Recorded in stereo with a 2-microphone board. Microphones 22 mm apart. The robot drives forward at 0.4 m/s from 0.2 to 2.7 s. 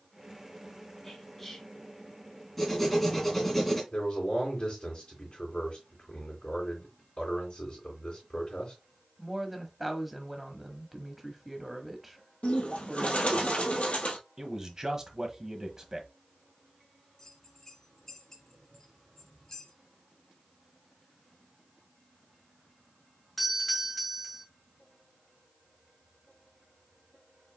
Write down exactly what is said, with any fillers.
There was a long distance to be traversed between the guarded utterances of this protest. More than a thousand went on them, Dmitri Fyodorovich. It was just what he had expected.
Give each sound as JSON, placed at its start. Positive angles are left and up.
{"t": 1.0, "sound": "whispering", "side_deg": 25, "distance_m": 1.8}
{"t": 2.6, "sound": "writing", "side_deg": 10, "distance_m": 1.9}
{"t": 3.9, "sound": "a man speaking", "side_deg": 50, "distance_m": 3.0}
{"t": 9.2, "sound": "a woman speaking", "side_deg": -5, "distance_m": 1.1}
{"t": 12.4, "sound": "a bird", "side_deg": 85, "distance_m": 1.5}
{"t": 14.4, "sound": "a man speaking", "side_deg": -25, "distance_m": 1.2}
{"t": 17.2, "sound": "a bell", "side_deg": 20, "distance_m": 1.4}
{"t": 23.4, "sound": "a doorbell", "side_deg": 5, "distance_m": 1.5}